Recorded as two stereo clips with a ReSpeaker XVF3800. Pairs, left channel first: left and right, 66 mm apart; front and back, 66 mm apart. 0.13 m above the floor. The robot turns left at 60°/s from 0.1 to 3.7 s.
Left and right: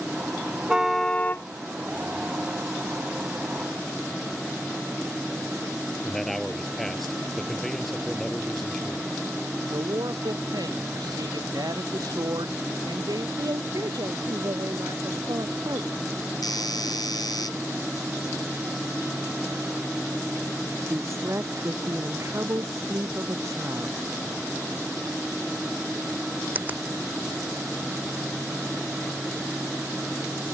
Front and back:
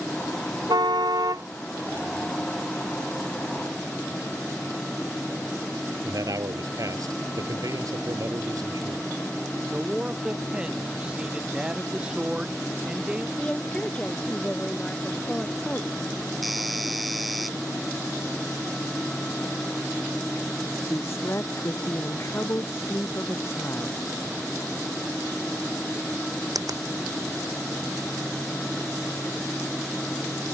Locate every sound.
0.7 s a car horn: 170° right; by 1.5 s 145° left
6.0 s a man speaking: 175° left
9.7 s a man speaking: 105° right
13.4 s a woman speaking: 70° right
16.4 s a doorbell: 90° left
20.9 s a woman speaking: 50° right
26.6 s a finger snap: 155° right